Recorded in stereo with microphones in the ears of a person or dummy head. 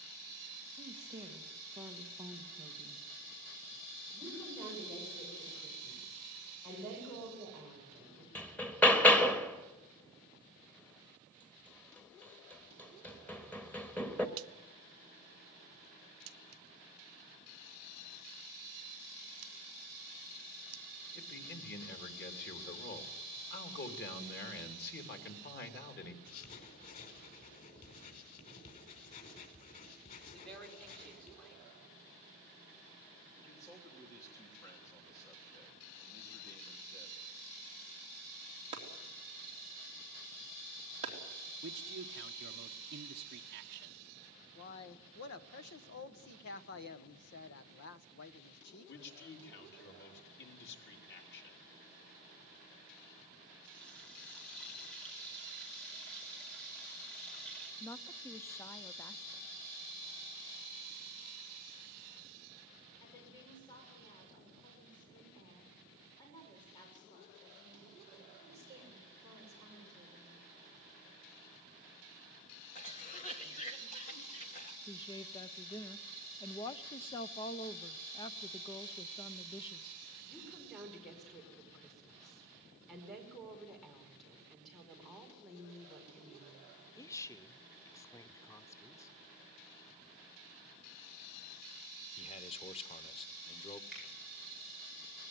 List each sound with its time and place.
0.8 s a woman speaking: 15° right (ahead or behind), 1.9 m
4.1 s a woman speaking: 5° left (ahead or behind), 8.5 m
8.3 s hammering: 10° left (ahead or behind), 1.3 m
14.4 s a crack: 80° right, 0.7 m
21.1 s a man speaking: 55° left (ahead or behind), 3 m
26.2 s writing: 50° left (ahead or behind), 5 m
30.3 s a woman speaking: 10° left (ahead or behind), 4.5 m
33.4 s a man speaking: 15° left (ahead or behind), 3 m
38.7 s chopping: 30° right (ahead or behind), 3.5 m
41.6 s a man speaking: 50° right (ahead or behind), 1.0 m
44.5 s a man speaking: 55° left (ahead or behind), 1.2 m
48.9 s a man speaking: 65° left (ahead or behind), 3.5 m
53.6 s a running tap: 10° left (ahead or behind), 5 m
57.8 s a woman speaking: 15° left (ahead or behind), 0.6 m
63.0 s a woman speaking: 25° left (ahead or behind), 7.5 m
68.4 s a woman speaking: 15° right (ahead or behind), 7 m
72.8 s a cough: 40° left (ahead or behind), 2.5 m
74.9 s a woman speaking: 20° left (ahead or behind), 0.6 m
80.2 s a woman speaking: 5° left (ahead or behind), 4.5 m
87.0 s a woman speaking: 15° left (ahead or behind), 0.8 m
92.2 s a man speaking: 30° left (ahead or behind), 1.2 m
93.9 s a finger snap: 5° left (ahead or behind), 7.5 m